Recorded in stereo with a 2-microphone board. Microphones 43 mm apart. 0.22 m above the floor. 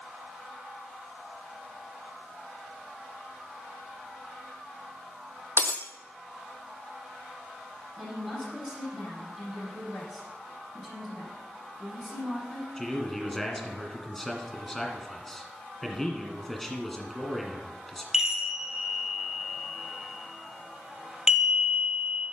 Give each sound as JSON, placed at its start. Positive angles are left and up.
{"t": 5.6, "sound": "breaking glass", "side_deg": 55, "distance_m": 0.8}
{"t": 8.0, "sound": "a woman speaking", "side_deg": -5, "distance_m": 6.5}
{"t": 12.8, "sound": "a man speaking", "side_deg": 10, "distance_m": 1.7}
{"t": 18.1, "sound": "a chime", "side_deg": -15, "distance_m": 2.0}